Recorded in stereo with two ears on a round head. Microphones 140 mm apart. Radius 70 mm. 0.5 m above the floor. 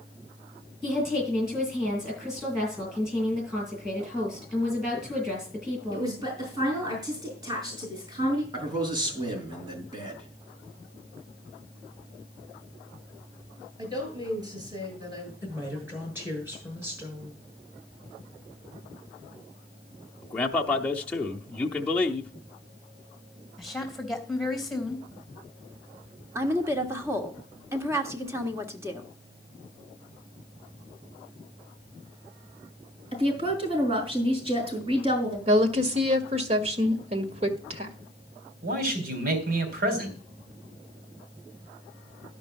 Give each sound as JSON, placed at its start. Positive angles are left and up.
{"t": 0.8, "sound": "a woman speaking", "side_deg": 0, "distance_m": 9.0}
{"t": 5.9, "sound": "a woman speaking", "side_deg": -25, "distance_m": 6.0}
{"t": 8.5, "sound": "a man speaking", "side_deg": -30, "distance_m": 5.0}
{"t": 13.8, "sound": "a woman speaking", "side_deg": -25, "distance_m": 9.5}
{"t": 15.4, "sound": "a woman speaking", "side_deg": -15, "distance_m": 8.0}
{"t": 20.2, "sound": "a man speaking", "side_deg": 10, "distance_m": 0.8}
{"t": 23.6, "sound": "a woman speaking", "side_deg": 0, "distance_m": 3.0}
{"t": 26.4, "sound": "a woman speaking", "side_deg": -15, "distance_m": 1.5}
{"t": 33.1, "sound": "a woman speaking", "side_deg": -35, "distance_m": 5.0}
{"t": 35.5, "sound": "a woman speaking", "side_deg": -40, "distance_m": 1.8}
{"t": 38.6, "sound": "a man speaking", "side_deg": -65, "distance_m": 3.5}